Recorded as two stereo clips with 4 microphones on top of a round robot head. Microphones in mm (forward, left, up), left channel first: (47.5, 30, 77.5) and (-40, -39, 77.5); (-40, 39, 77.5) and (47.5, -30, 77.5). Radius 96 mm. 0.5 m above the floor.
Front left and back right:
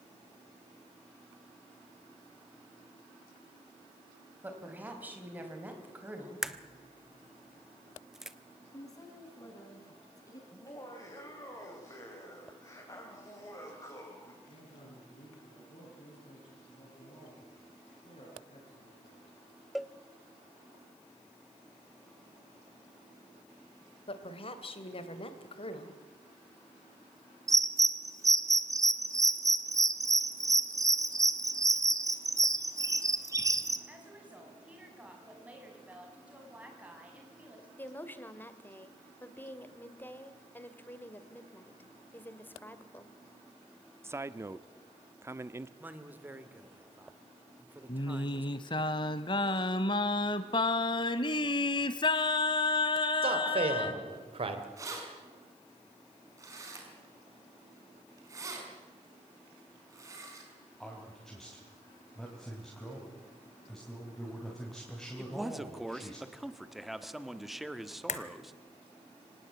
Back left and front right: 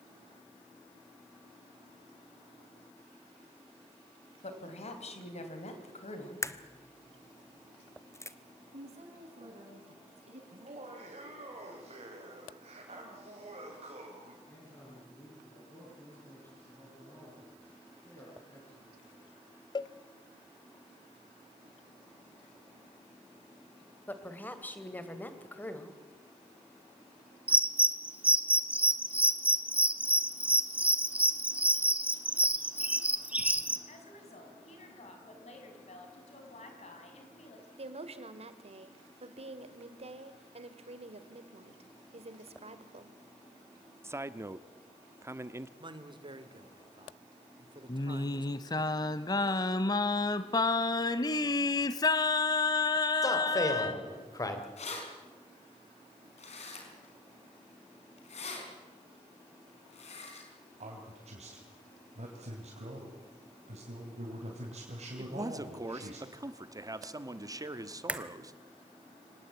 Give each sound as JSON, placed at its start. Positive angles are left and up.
{"t": 4.4, "sound": "a woman speaking", "azimuth_deg": 145, "distance_m": 4.0}
{"t": 6.4, "sound": "a crack", "azimuth_deg": 140, "distance_m": 1.2}
{"t": 8.7, "sound": "a woman speaking", "azimuth_deg": -20, "distance_m": 5.0}
{"t": 10.5, "sound": "laughter", "azimuth_deg": -20, "distance_m": 3.5}
{"t": 14.5, "sound": "a man speaking", "azimuth_deg": 75, "distance_m": 9.5}
{"t": 19.8, "sound": "a cowbell", "azimuth_deg": 130, "distance_m": 0.7}
{"t": 24.1, "sound": "a woman speaking", "azimuth_deg": 70, "distance_m": 2.5}
{"t": 27.5, "sound": "a bird", "azimuth_deg": -110, "distance_m": 1.5}
{"t": 33.9, "sound": "a woman speaking", "azimuth_deg": 140, "distance_m": 5.0}
{"t": 37.8, "sound": "a woman speaking", "azimuth_deg": -30, "distance_m": 2.0}
{"t": 44.0, "sound": "a man speaking", "azimuth_deg": -90, "distance_m": 0.8}
{"t": 45.8, "sound": "a man speaking", "azimuth_deg": -70, "distance_m": 2.0}
{"t": 47.9, "sound": "singing", "azimuth_deg": 85, "distance_m": 0.7}
{"t": 53.2, "sound": "a man speaking", "azimuth_deg": -165, "distance_m": 3.0}
{"t": 54.8, "sound": "keys jangling", "azimuth_deg": 155, "distance_m": 4.5}
{"t": 60.8, "sound": "a man speaking", "azimuth_deg": -50, "distance_m": 3.5}
{"t": 65.2, "sound": "a man speaking", "azimuth_deg": -55, "distance_m": 1.5}
{"t": 68.1, "sound": "a crack", "azimuth_deg": 40, "distance_m": 1.4}